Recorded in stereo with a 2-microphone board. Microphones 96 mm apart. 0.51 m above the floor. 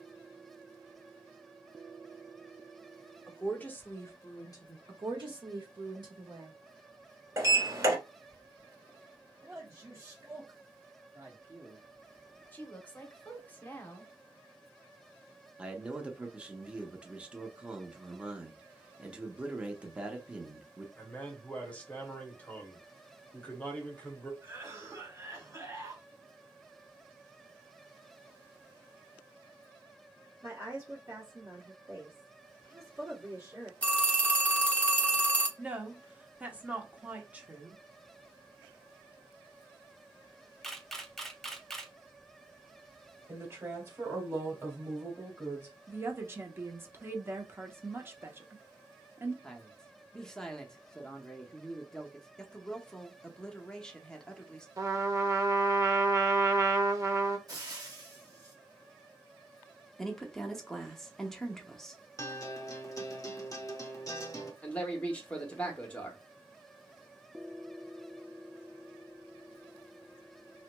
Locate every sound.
3.3 s a woman speaking: 10° left (ahead or behind), 0.9 m; by 4.8 s 40° left (ahead or behind), 0.9 m
4.9 s a woman speaking: 50° right (ahead or behind), 1.0 m
7.4 s a sliding door: 35° right (ahead or behind), 1.1 m
9.4 s a man speaking: 30° right (ahead or behind), 1.2 m
12.5 s a woman speaking: 20° left (ahead or behind), 1.0 m
15.6 s a man speaking: 10° right (ahead or behind), 0.6 m
21.0 s a man speaking: 15° left (ahead or behind), 1.1 m
24.4 s a cough: 30° right (ahead or behind), 2 m
30.4 s a woman speaking: 25° right (ahead or behind), 1.4 m
33.8 s a phone ringing: 15° left (ahead or behind), 0.9 m
35.6 s a woman speaking: 15° right (ahead or behind), 0.7 m
40.6 s a camera shutter: 5° left (ahead or behind), 0.6 m
43.3 s a woman speaking: 25° right (ahead or behind), 1.8 m
45.9 s a woman speaking: 25° right (ahead or behind), 0.7 m
49.4 s a man speaking: 5° left (ahead or behind), 0.6 m
52.4 s a woman speaking: 10° left (ahead or behind), 0.7 m
54.8 s a trumpet: 35° right (ahead or behind), 0.6 m
57.5 s frying: 40° right (ahead or behind), 1.1 m
60.0 s a woman speaking: 5° left (ahead or behind), 0.7 m
62.2 s a guitar: 35° left (ahead or behind), 0.6 m
64.6 s a man speaking: 15° left (ahead or behind), 0.8 m